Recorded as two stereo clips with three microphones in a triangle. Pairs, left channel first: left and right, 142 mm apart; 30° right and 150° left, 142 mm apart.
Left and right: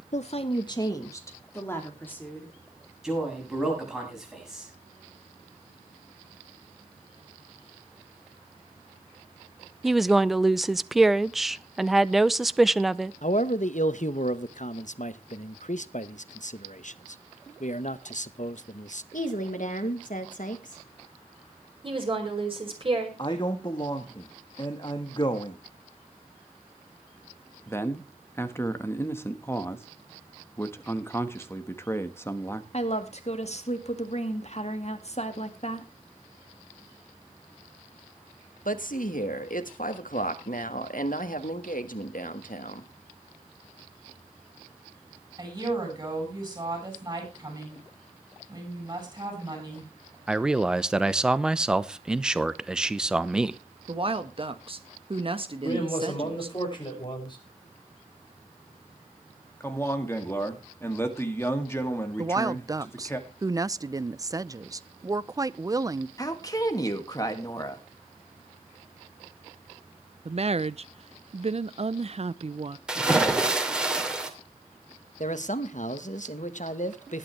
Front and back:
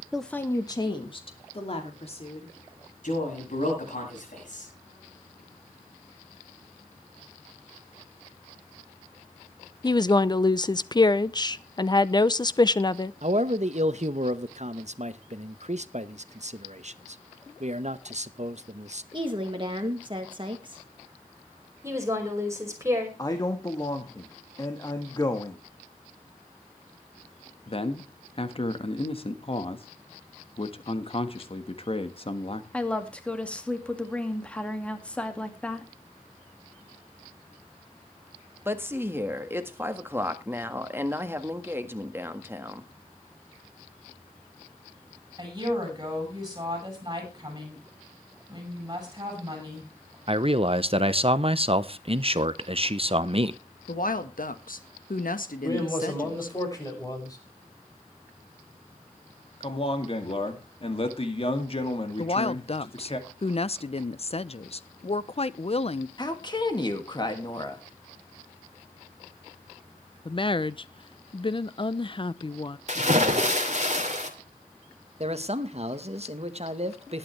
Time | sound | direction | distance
0.1 | a woman speaking | 65° left | 0.7 m
3.0 | a man speaking | straight ahead | 7.5 m
9.8 | a woman speaking | straight ahead | 0.5 m
13.2 | a man speaking | 115° left | 0.7 m
19.1 | a woman speaking | 100° left | 1.4 m
21.8 | a woman speaking | 140° right | 5 m
23.2 | a man speaking | 35° left | 1.4 m
27.7 | a man speaking | 15° left | 1.4 m
32.7 | a woman speaking | 50° left | 2.0 m
38.6 | a woman speaking | 75° left | 1.6 m
45.4 | a woman speaking | 145° right | 9 m
50.3 | a man speaking | 170° right | 0.8 m
53.9 | a woman speaking | 40° right | 1.4 m
55.6 | a man speaking | 35° left | 6.5 m
59.6 | a man speaking | 20° left | 2.5 m
62.2 | a woman speaking | 35° right | 0.5 m
66.2 | a woman speaking | 25° left | 2 m
70.2 | a woman speaking | 70° right | 0.5 m
72.9 | a splash | 175° right | 2.5 m
75.2 | a man speaking | 110° left | 1.3 m